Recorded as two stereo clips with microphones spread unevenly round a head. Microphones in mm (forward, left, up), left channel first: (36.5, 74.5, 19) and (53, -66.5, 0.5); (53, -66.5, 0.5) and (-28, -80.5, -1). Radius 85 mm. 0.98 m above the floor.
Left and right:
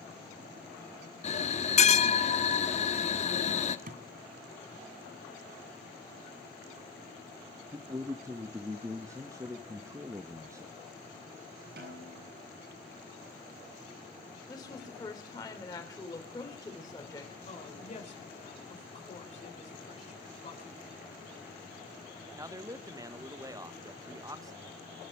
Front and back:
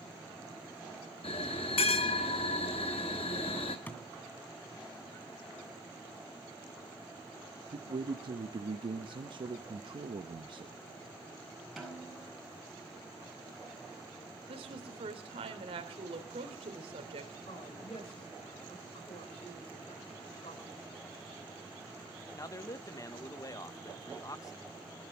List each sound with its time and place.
1.2 s a bell: 55° left, 1.2 m
3.9 s a thud: 60° right, 2.5 m
7.7 s a man speaking: 150° right, 0.9 m
11.8 s a snare drum: 80° right, 9.5 m
14.5 s a woman speaking: 170° left, 3.5 m
17.5 s a woman speaking: 55° left, 4.5 m
22.4 s a man speaking: 30° right, 1.1 m